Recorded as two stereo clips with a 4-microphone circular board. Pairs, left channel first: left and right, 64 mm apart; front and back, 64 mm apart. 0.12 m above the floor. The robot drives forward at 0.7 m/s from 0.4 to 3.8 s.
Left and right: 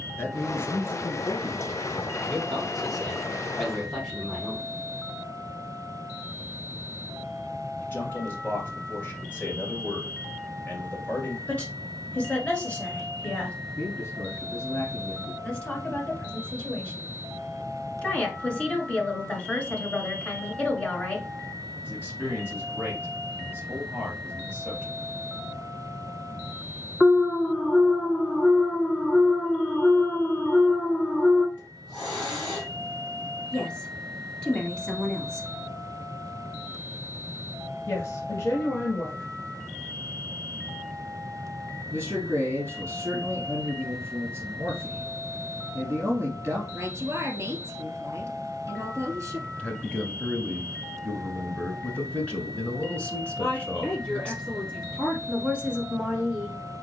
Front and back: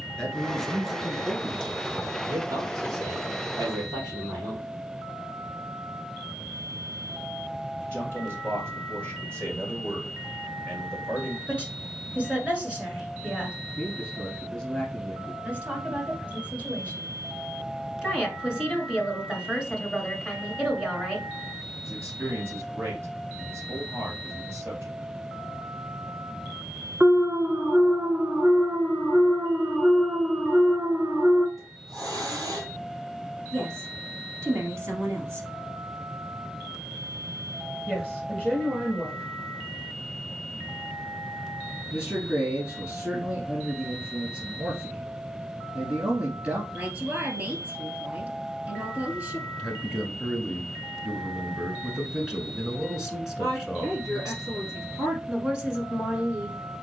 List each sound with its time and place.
0.2 s a man speaking: 70° left, 1.4 m; by 2.2 s 140° left, 1.7 m
2.3 s a man speaking: 175° left, 3.5 m; by 4.7 s straight behind, 4.5 m
7.8 s a man speaking: 140° left, 2.5 m
11.5 s a woman speaking: 135° left, 1.7 m
13.8 s a man speaking: 100° left, 1.5 m
15.4 s a woman speaking: 140° left, 1.6 m
18.0 s a woman speaking: 120° left, 1.4 m
21.8 s a man speaking: 150° right, 3 m
27.0 s an alarm: 170° left, 0.9 m
31.6 s a hiss: 160° left, 4 m
33.5 s a woman speaking: 160° left, 1.6 m
37.9 s a woman speaking: 125° left, 1.7 m
41.9 s a man speaking: 125° right, 2 m
46.7 s a woman speaking: 125° right, 1.9 m
49.6 s a man speaking: 110° left, 1.1 m
53.4 s a woman speaking: 165° left, 3.5 m
55.3 s a woman speaking: 135° right, 1.4 m